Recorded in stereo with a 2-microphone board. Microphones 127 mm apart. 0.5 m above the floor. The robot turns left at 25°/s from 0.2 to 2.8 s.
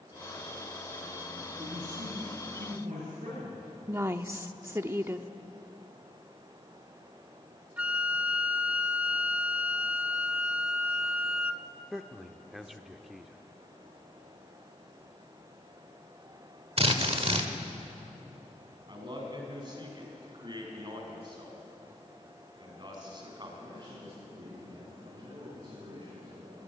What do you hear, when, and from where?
1.6 s a man speaking: 65° right, 9 m; by 3.7 s 95° right, 9 m
3.9 s a woman speaking: 20° right (ahead or behind), 0.6 m
7.8 s a flute: 10° right (ahead or behind), 0.7 m
11.9 s a man speaking: centre (ahead or behind), 0.9 m
16.8 s a drill: 50° right (ahead or behind), 1.3 m
18.9 s a man speaking: 35° right (ahead or behind), 4 m
23.6 s a man speaking: 35° right (ahead or behind), 8.5 m